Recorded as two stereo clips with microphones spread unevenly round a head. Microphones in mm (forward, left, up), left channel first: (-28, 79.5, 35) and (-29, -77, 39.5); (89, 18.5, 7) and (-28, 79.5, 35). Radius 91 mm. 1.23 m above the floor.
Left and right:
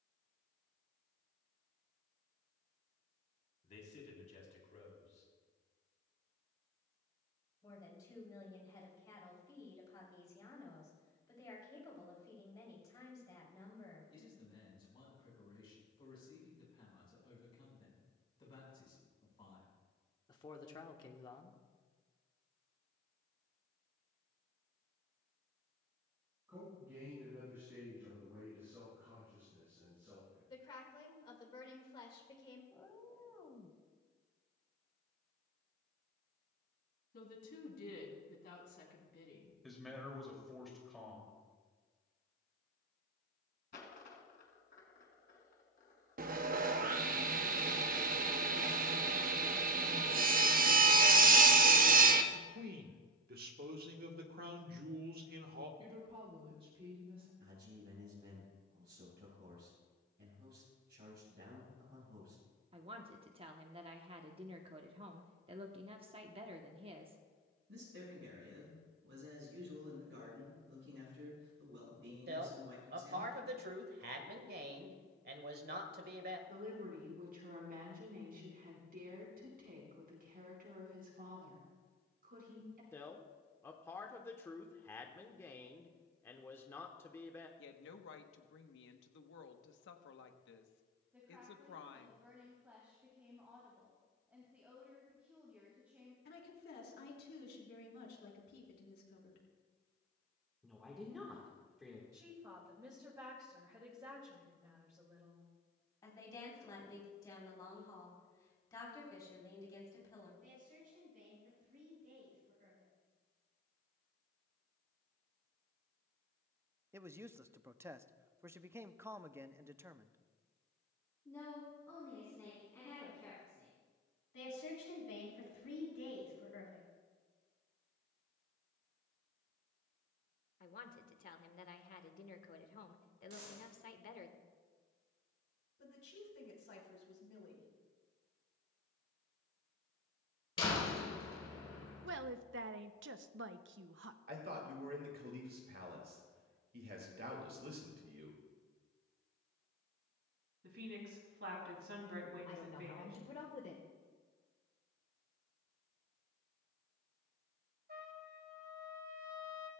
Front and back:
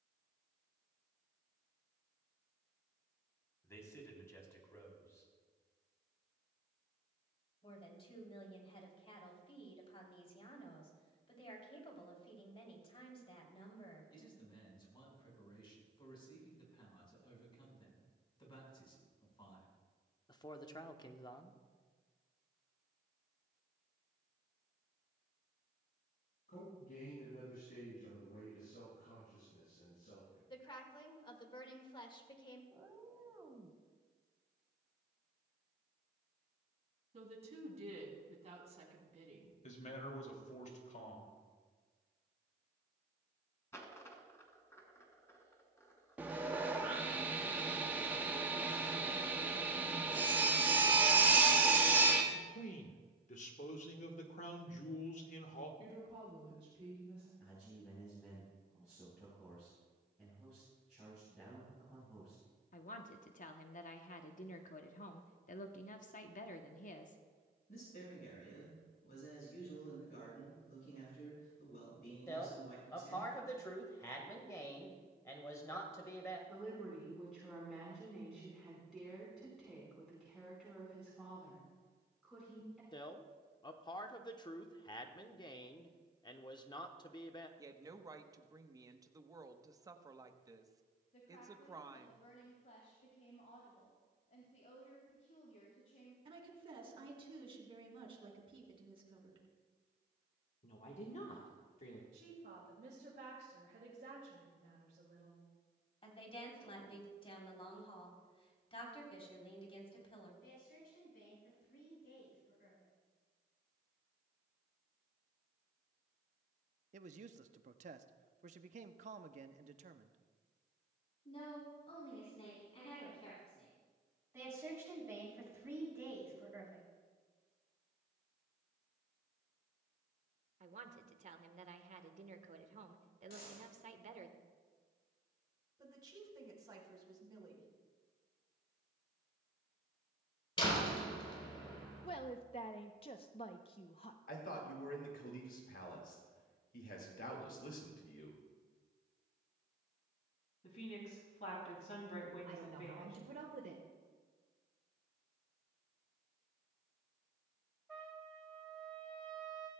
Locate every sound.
3.6 s a man speaking: 40° left, 3.5 m
7.6 s a woman speaking: 20° left, 3 m
14.1 s a man speaking: 25° left, 5 m
20.3 s a man speaking: 25° left, 1.0 m
26.5 s a man speaking: 15° right, 5.5 m
30.5 s a woman speaking: 25° left, 1.9 m
32.7 s a cat meowing: 145° left, 1.1 m
37.1 s a woman speaking: 110° left, 3 m
39.6 s a man speaking: straight ahead, 2.5 m
43.7 s a dropped coin: 50° left, 2.0 m
46.2 s sawing: 125° right, 0.7 m
52.3 s a man speaking: 60° right, 1.2 m
55.8 s a woman speaking: 145° right, 2.5 m
57.4 s a man speaking: 115° right, 4 m
62.7 s a woman speaking: 35° right, 0.9 m
67.7 s a man speaking: 75° right, 6 m
72.3 s a man speaking: 95° right, 1.4 m
76.5 s a woman speaking: 120° right, 4.5 m
82.9 s a man speaking: 15° left, 0.9 m
87.6 s a woman speaking: 90° left, 1.1 m
91.1 s a woman speaking: 10° right, 2 m
96.2 s a woman speaking: 100° left, 3.5 m
100.6 s a woman speaking: straight ahead, 1.5 m
102.1 s a woman speaking: 160° right, 2.5 m
106.0 s a woman speaking: 20° left, 3.5 m
110.4 s a woman speaking: 45° right, 5 m
116.9 s a man speaking: 165° right, 0.5 m
121.2 s a woman speaking: 15° left, 3.5 m
124.3 s a woman speaking: 80° left, 6 m
130.6 s a woman speaking: 120° left, 1.3 m
133.3 s a dropped coin: 60° right, 5.5 m
135.8 s a woman speaking: 90° left, 4.5 m
140.6 s a door slam: 25° left, 3.5 m
142.0 s a woman speaking: 90° right, 0.6 m
144.3 s a man speaking: 55° right, 2.0 m
150.6 s a woman speaking: 75° right, 3 m
152.4 s a woman speaking: 130° left, 1.2 m
157.9 s a trumpet: 120° right, 1.6 m